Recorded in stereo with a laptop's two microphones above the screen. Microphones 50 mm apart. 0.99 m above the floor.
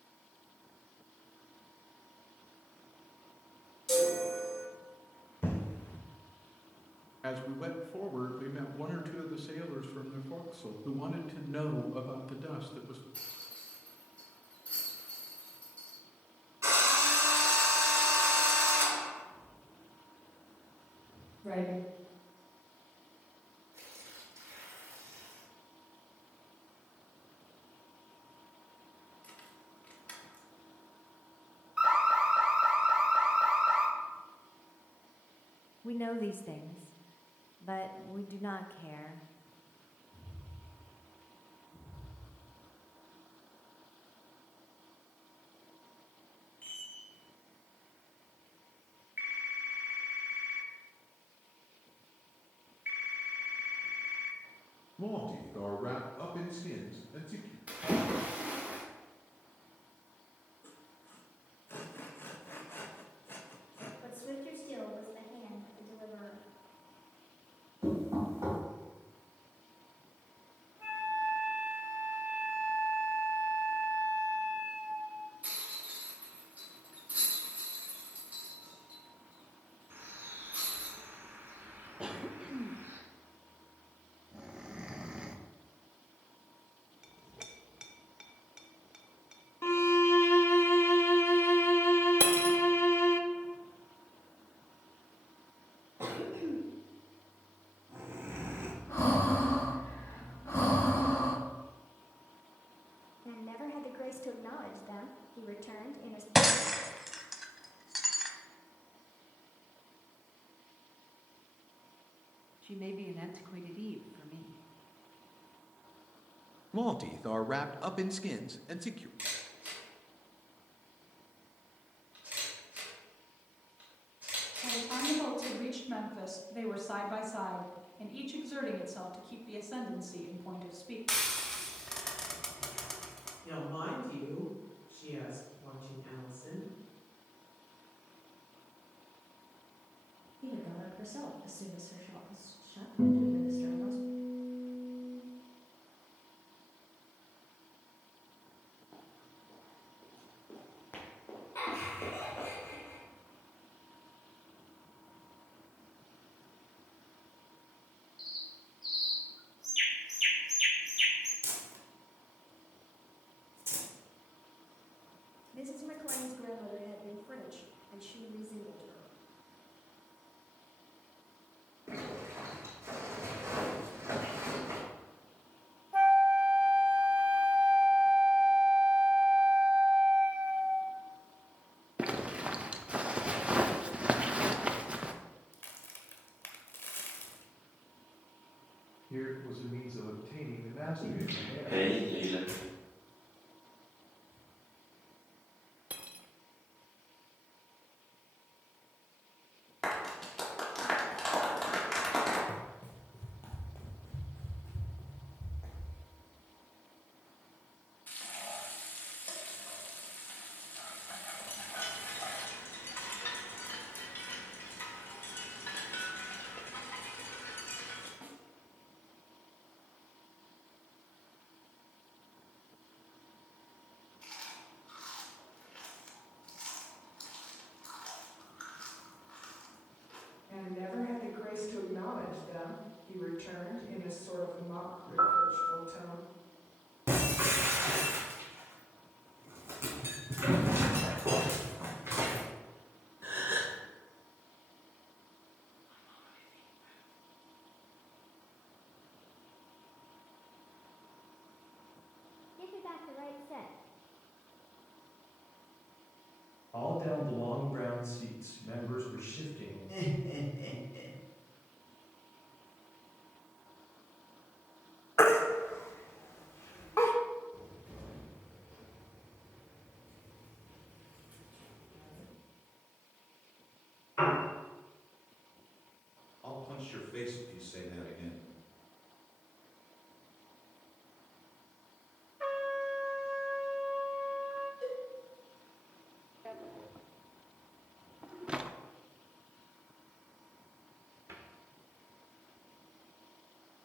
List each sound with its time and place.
3.9 s a chime: 10° left (ahead or behind), 1.8 m
5.4 s an explosion: 50° left (ahead or behind), 2.5 m
7.2 s a man speaking: centre (ahead or behind), 1.0 m
13.1 s a rattle: 25° left (ahead or behind), 3.5 m
16.6 s a drill: 80° right, 4 m
19.3 s writing: 10° left (ahead or behind), 2.5 m
23.7 s tearing paper: 80° right, 4.5 m
29.2 s keys jangling: 30° left (ahead or behind), 1.0 m
31.8 s an alarm: 15° right (ahead or behind), 0.8 m
35.8 s a woman speaking: 45° left (ahead or behind), 0.6 m
40.1 s footsteps: 70° left (ahead or behind), 3.5 m; by 42.4 s 60° left (ahead or behind), 3.5 m
46.6 s a chime: 30° left (ahead or behind), 2.5 m
49.2 s a phone ringing: 40° right (ahead or behind), 0.8 m
55.0 s a man speaking: 40° left (ahead or behind), 0.9 m
57.7 s a splash: 30° right (ahead or behind), 2.5 m
60.6 s sawing: 50° left (ahead or behind), 0.7 m
64.0 s a woman speaking: 45° left (ahead or behind), 2.5 m
67.8 s knocking: 80° right, 3.5 m
70.8 s a flute: 50° right (ahead or behind), 3.5 m
75.4 s a rattle: 35° right (ahead or behind), 3 m
79.9 s a bird: 50° right (ahead or behind), 1.4 m
82.0 s a cough: 20° right (ahead or behind), 0.6 m
87.0 s a clink: 15° right (ahead or behind), 0.6 m
89.6 s a violin: 55° left (ahead or behind), 0.5 m
92.2 s cutlery clinking: 50° right (ahead or behind), 0.7 m
96.0 s a cough: 55° right (ahead or behind), 1.6 m
98.3 s breathing: 70° left (ahead or behind), 1.8 m
103.2 s a woman speaking: 65° left (ahead or behind), 1.2 m
106.3 s breaking glass: 5° right (ahead or behind), 1.0 m
112.6 s a woman speaking: 30° right (ahead or behind), 0.7 m
116.7 s a man speaking: 10° right (ahead or behind), 0.7 m
119.2 s a camera shutter: 35° right (ahead or behind), 2.5 m
124.6 s a woman speaking: centre (ahead or behind), 2.5 m
131.1 s frying: 10° left (ahead or behind), 0.8 m
133.4 s a woman speaking: 50° left (ahead or behind), 4 m
140.4 s a woman speaking: 65° right (ahead or behind), 1.3 m
143.0 s a guitar: 40° right (ahead or behind), 2.5 m
148.9 s running footsteps: 10° left (ahead or behind), 1.7 m; by 152.5 s 60° left (ahead or behind), 2.5 m
151.6 s laughter: 75° left (ahead or behind), 2 m
158.2 s a bird: 5° right (ahead or behind), 2.5 m
161.4 s crumpling: 60° right (ahead or behind), 1.5 m
165.5 s a woman speaking: 15° right (ahead or behind), 2 m
171.9 s a zipper: 80° right, 4.5 m
175.9 s a flute: 25° right (ahead or behind), 0.6 m
182.0 s a zipper: 25° right (ahead or behind), 0.7 m
185.5 s a crack: 50° left (ahead or behind), 1.2 m
189.1 s a man speaking: 30° left (ahead or behind), 1.2 m
191.0 s singing: 75° right (ahead or behind), 4 m
192.5 s tearing paper: 65° right (ahead or behind), 1.7 m
195.9 s cutlery clinking: 30° right (ahead or behind), 0.6 m
199.8 s a clap: 10° left (ahead or behind), 1.7 m
202.5 s running footsteps: 40° left (ahead or behind), 1.4 m; by 205.9 s 75° left (ahead or behind), 3 m
208.1 s frying: 40° left (ahead or behind), 0.9 m
211.5 s a chime: 45° left (ahead or behind), 0.9 m
218.2 s a snare drum: 40° right (ahead or behind), 1.5 m
224.2 s chewing: 25° left (ahead or behind), 1.2 m
230.5 s a woman speaking: 45° left (ahead or behind), 4 m
235.2 s a piano: 65° right (ahead or behind), 1.3 m
237.1 s breaking glass: 60° right (ahead or behind), 2.5 m
243.2 s a gasp: 55° right (ahead or behind), 1.0 m
245.9 s whispering: 55° left (ahead or behind), 2.5 m
252.6 s a woman speaking: 35° left (ahead or behind), 0.5 m
256.7 s a man speaking: 80° left, 3.5 m
259.9 s laughter: 70° left (ahead or behind), 3.5 m
265.2 s a baby crying: 70° left (ahead or behind), 1.2 m
267.5 s a cupboard door: 35° right (ahead or behind), 3 m
274.2 s a piano: 65° left (ahead or behind), 4 m
276.4 s a man speaking: 20° left (ahead or behind), 2.5 m
282.4 s a trumpet: 15° right (ahead or behind), 0.8 m
284.8 s a cowbell: 15° left (ahead or behind), 2.5 m
286.4 s a drawer: 20° right (ahead or behind), 0.6 m
291.3 s a cupboard door: 80° right, 1.4 m